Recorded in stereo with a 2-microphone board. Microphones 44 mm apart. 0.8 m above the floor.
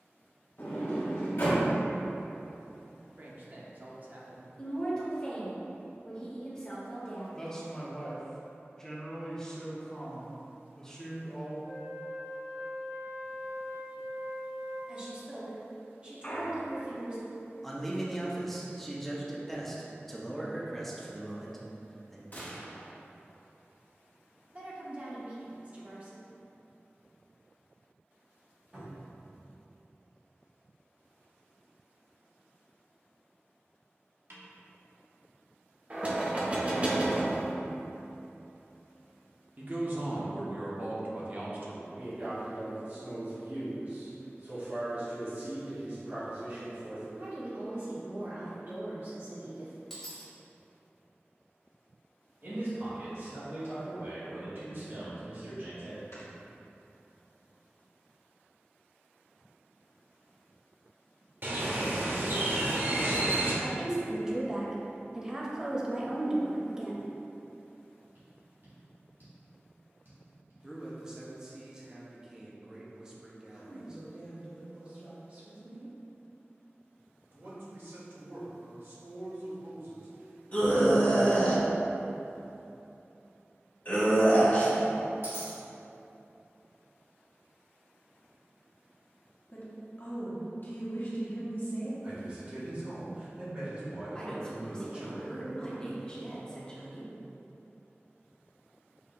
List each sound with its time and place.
0.6 s a sliding door: 65° left (ahead or behind), 1.3 m
3.2 s a man speaking: 45° right (ahead or behind), 0.6 m
4.6 s a woman speaking: 20° left (ahead or behind), 0.7 m
7.3 s a man speaking: 15° left (ahead or behind), 0.6 m
11.6 s a flute: 60° right (ahead or behind), 1.2 m
14.9 s a woman speaking: 25° right (ahead or behind), 1.2 m
16.2 s a clunk: 30° left (ahead or behind), 0.6 m
17.6 s a man speaking: 5° left (ahead or behind), 0.6 m
22.3 s a gunshot: 45° left (ahead or behind), 1.3 m
24.5 s a woman speaking: 30° right (ahead or behind), 0.8 m
28.7 s a cupboard door: 35° right (ahead or behind), 1.7 m
34.3 s a snare drum: 70° right (ahead or behind), 0.7 m
35.9 s knocking: 30° right (ahead or behind), 0.5 m
39.6 s a man speaking: 40° right (ahead or behind), 0.8 m
41.9 s a man speaking: 65° right (ahead or behind), 1.5 m
47.1 s a woman speaking: 70° right (ahead or behind), 2.0 m
49.9 s a dropped coin: 10° left (ahead or behind), 1.2 m
52.4 s a man speaking: 60° right (ahead or behind), 1.9 m
56.1 s snoring: 90° left, 1.2 m
61.4 s a bird: 50° right (ahead or behind), 0.6 m
63.6 s a woman speaking: 15° right (ahead or behind), 0.6 m
68.2 s tapping: 65° right (ahead or behind), 2.0 m
70.6 s a man speaking: 15° right (ahead or behind), 0.5 m
73.5 s a woman speaking: 30° right (ahead or behind), 1.2 m
77.2 s a man speaking: 60° right (ahead or behind), 1.0 m
80.5 s a scream: 40° left (ahead or behind), 0.9 m
85.2 s a dropped coin: 60° right (ahead or behind), 1.9 m
89.5 s a woman speaking: 45° left (ahead or behind), 1.0 m
92.0 s a man speaking: 30° right (ahead or behind), 1.0 m
94.2 s a woman speaking: 20° left (ahead or behind), 0.7 m